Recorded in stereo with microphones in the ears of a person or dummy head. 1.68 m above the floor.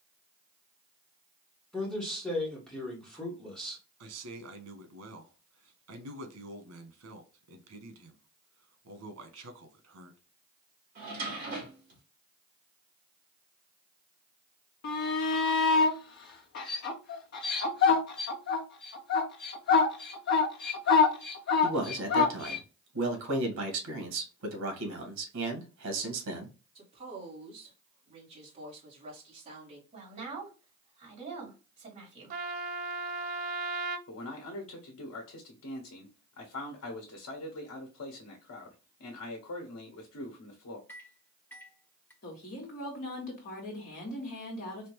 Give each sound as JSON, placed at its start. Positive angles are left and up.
{"t": 1.7, "sound": "a man speaking", "side_deg": 5, "distance_m": 1.7}
{"t": 4.0, "sound": "a man speaking", "side_deg": -90, "distance_m": 1.4}
{"t": 10.9, "sound": "a drawer", "side_deg": -45, "distance_m": 2.5}
{"t": 14.8, "sound": "a shout", "side_deg": 60, "distance_m": 1.0}
{"t": 21.6, "sound": "a man speaking", "side_deg": -75, "distance_m": 1.9}
{"t": 26.8, "sound": "a woman speaking", "side_deg": -30, "distance_m": 2.5}
{"t": 29.9, "sound": "a woman speaking", "side_deg": -35, "distance_m": 3.0}
{"t": 32.3, "sound": "a trumpet", "side_deg": -55, "distance_m": 0.7}
{"t": 34.1, "sound": "a man speaking", "side_deg": 80, "distance_m": 1.3}
{"t": 40.9, "sound": "a microwave", "side_deg": 10, "distance_m": 0.8}
{"t": 42.2, "sound": "a woman speaking", "side_deg": 45, "distance_m": 1.8}